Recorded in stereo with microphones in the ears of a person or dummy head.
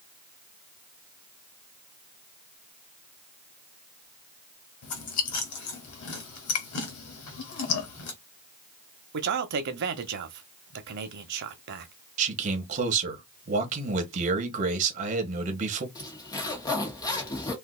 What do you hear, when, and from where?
4.8 s chewing: 70° left (ahead or behind), 1.2 m
9.1 s a man speaking: 55° right (ahead or behind), 0.7 m
12.2 s a man speaking: 40° right (ahead or behind), 1.0 m
15.9 s a zipper: 20° left (ahead or behind), 1.2 m